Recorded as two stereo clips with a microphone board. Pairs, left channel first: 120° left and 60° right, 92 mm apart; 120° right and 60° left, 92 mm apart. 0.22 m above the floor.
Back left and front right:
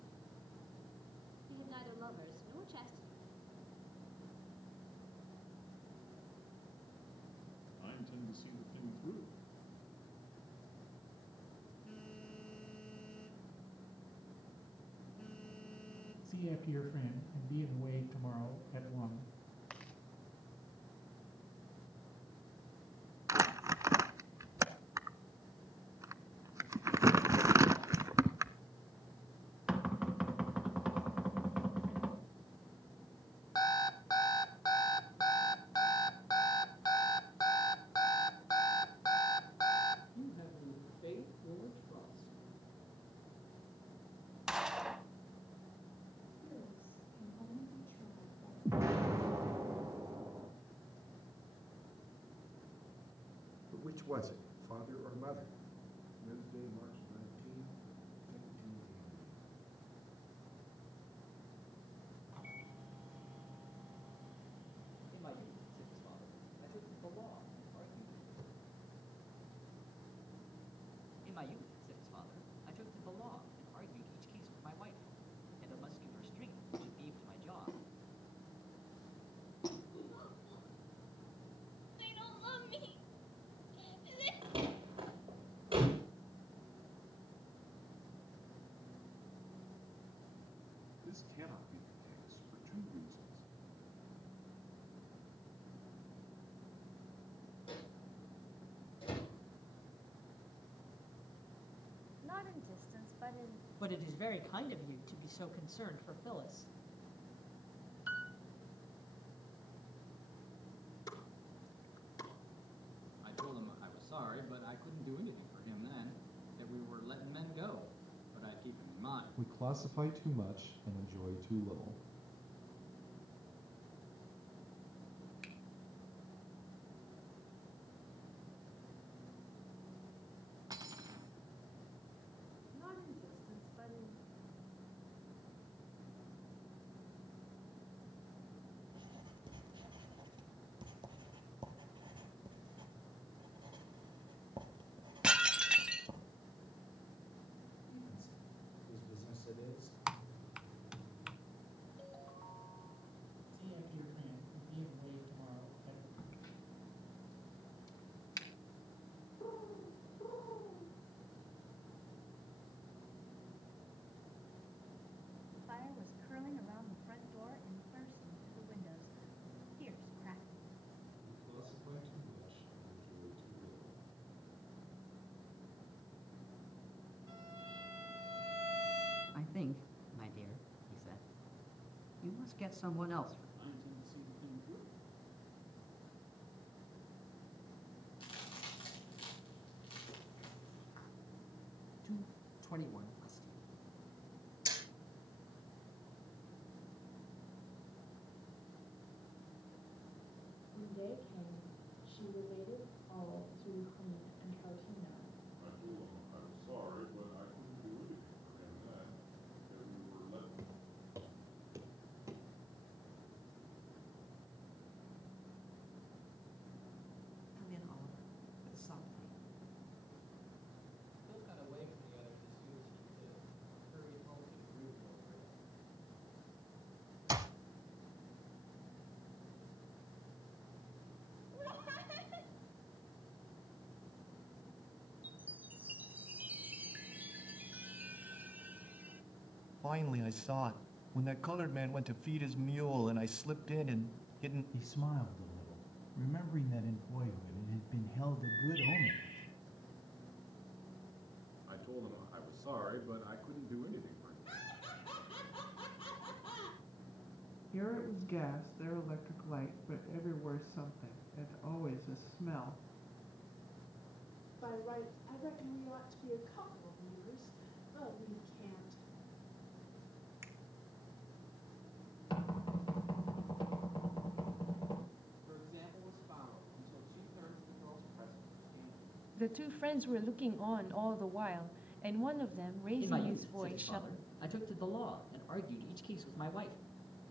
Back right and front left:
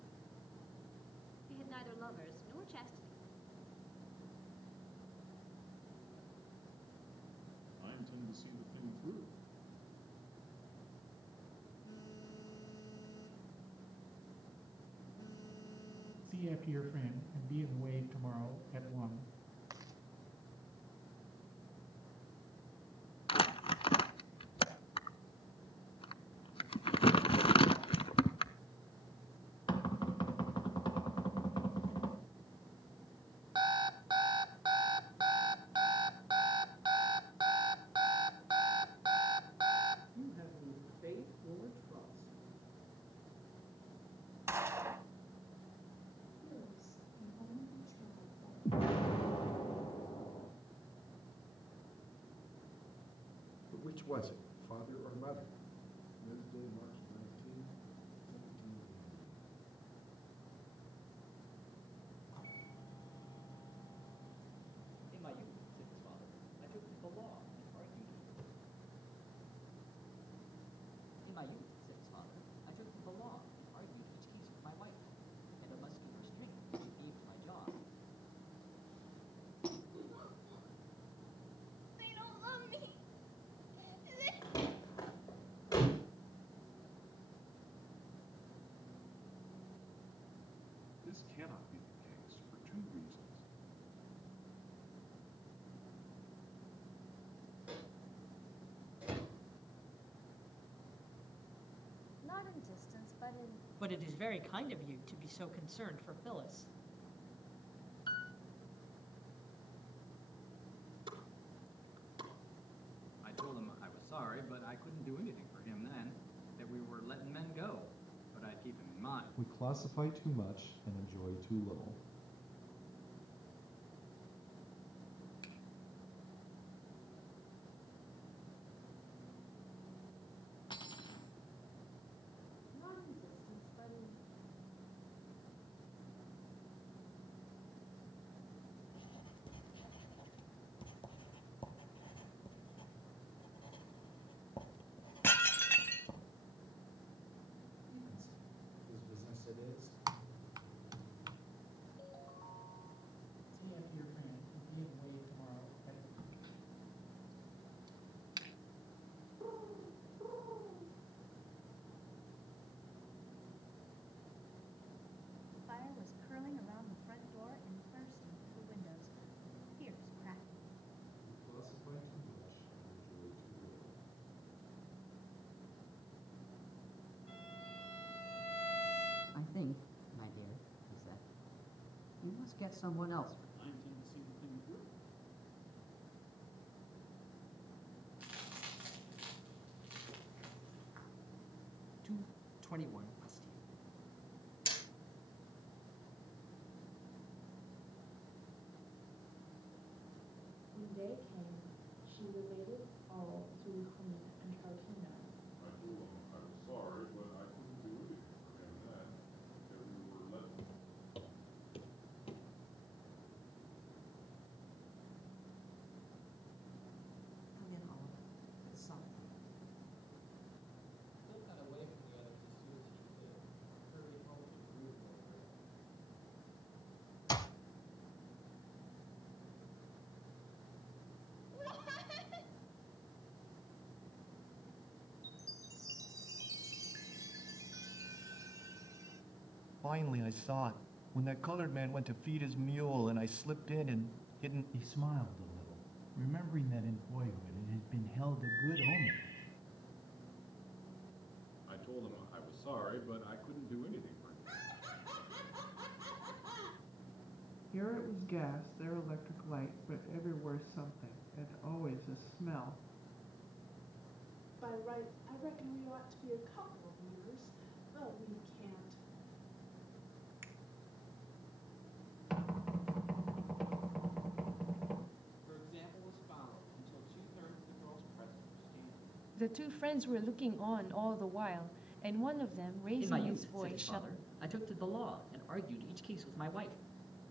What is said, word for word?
He had neither lovers nor chastity. I intend to see the thing through. See after your friend and be in the wave tomorrow at one. Which was it, father or mother? Wednesday, March nineteenth, seventeen eighty. In my youth, said his father, I took to the law and argued with it. In my youth, said his father, I took to the law and argued each case with my wife, and a muscular strength which it gave to my job. They don't love me. This cannot be the case for two reasons. Not in distance, but in... But it is very kind of you to be so concerned for Phyllis. I told him I was sorry, but I couldn't do anything for him then, that we were letting men go. But I keep him in mind. We classify too much and enjoy too little. Not in distance, but in... It is. See after your friend and be in the wave tomorrow at The fire was curling around the front door and bursting through the windows with fierce crackling. We classify too much and enjoy too little. I think, my dear, he said, you must get someone else. I intend to see the thing through. two twenty-one, I see you. When day came, she related all to Queen and Kautina. I told him I was sorry, but I couldn't do anything for him then, that we were letting... Come in, Oliver, but softly. Phil got away from you as as soon as he could, and hurried home to the Greenville area. Finally, I saw it, when that colored man went to feed his mule, and I slipped in and hidden... He smiled a little, remembering that in boyhood it had been held a good omen. I told him I was sorry, but I couldn't do anything for him. Here it was gas, there electric light, but everywhere something, and always a smell. By rights, I reckon we ought to be a couple of years, but we can't. Her example was followed until two-thirds of the girls present were standing. The two friends were looking on all the while, and one of them, raising his voice, shouted, I took to the law and argued each case with my wife,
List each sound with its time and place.
1.5 s a woman speaking: 40° right, 2.5 m
7.8 s a man speaking: 100° left, 3.5 m
11.8 s a phone buzzing: 160° right, 1.9 m
16.2 s a man speaking: 125° left, 1.8 m
19.7 s chewing: 50° left, 1.5 m
23.3 s crumpling: 115° right, 0.5 m
29.7 s knocking: 140° right, 1.9 m
33.5 s an alarm clock: 80° left, 1.0 m
40.1 s a woman speaking: 120° left, 3 m
44.5 s a gunshot: 20° left, 0.8 m
46.4 s a woman speaking: 175° right, 5.5 m
48.6 s an explosion: 120° right, 5 m
53.7 s a man speaking: 110° right, 3 m
56.2 s a man speaking: 125° right, 3 m
62.3 s a microwave: 130° right, 1.8 m
65.1 s a man speaking: 170° left, 4.5 m
68.3 s a whoosh: 20° right, 2.5 m
71.2 s a man speaking: 145° right, 2.5 m
76.7 s a squeak: 165° left, 4.5 m
79.9 s a giggle: 105° left, 9.5 m
82.0 s crying: 120° left, 1.3 m
84.4 s a door slam: 75° right, 10 m
91.0 s a man speaking: 25° right, 1.9 m
97.7 s a microwave: 135° left, 9.5 m
102.2 s a woman speaking: 110° right, 1.3 m
103.8 s a woman speaking: 155° left, 1.6 m
108.1 s a piano: 130° right, 3 m
111.1 s a pop: 80° left, 4 m
113.2 s a man speaking: 60° right, 2.5 m
119.4 s a man speaking: 90° right, 1.5 m
125.4 s a finger snap: 150° right, 2.5 m
130.7 s cutlery clinking: 100° right, 1.1 m
132.7 s a woman speaking: 140° right, 3 m
138.9 s writing: 90° right, 1.9 m
145.2 s dishes clattering: 125° right, 0.7 m
147.9 s a man speaking: 125° left, 9 m
150.1 s typing on a keyboard: 20° left, 0.5 m
152.0 s a ringtone: 165° right, 4 m
153.5 s a man speaking: 70° right, 7.5 m
156.2 s a crack: 85° left, 2.5 m
159.4 s a bird: 120° left, 7.5 m
165.5 s a woman speaking: straight ahead, 1.4 m
171.2 s a man speaking: 65° right, 7 m
177.3 s a violin: 110° right, 10 m
179.3 s a man speaking: 155° right, 1.9 m
183.6 s a man speaking: 95° right, 5 m
188.2 s a crack: 135° left, 8.5 m
192.0 s a man speaking: 145° left, 2 m
194.7 s hammering: 100° right, 4 m
200.7 s a woman speaking: 135° left, 7.5 m
205.6 s a man speaking: 80° right, 8.5 m
210.6 s footsteps: 120° right, 2.5 m; by 212.4 s 115° right, 3.5 m
217.6 s a woman speaking: 160° right, 2.5 m
221.3 s a man speaking: 135° right, 8.5 m
227.3 s a clap: 90° right, 1.1 m
231.5 s laughter: 30° right, 1.2 m
235.2 s a chime: 10° left, 0.8 m
239.8 s a man speaking: 5° left, 1.0 m
244.7 s a man speaking: 125° left, 1.4 m
248.4 s a bird: 110° left, 3 m
251.7 s a man speaking: 100° right, 3 m
254.4 s laughter: 115° left, 7 m
257.7 s a woman speaking: 175° left, 1.8 m
264.6 s a woman speaking: 155° left, 8 m
270.4 s a finger snap: straight ahead, 1.9 m
272.3 s knocking: 145° left, 3 m
275.5 s a woman speaking: 110° right, 6 m
279.4 s a woman speaking: 5° right, 1.1 m
283.0 s a man speaking: 150° left, 3 m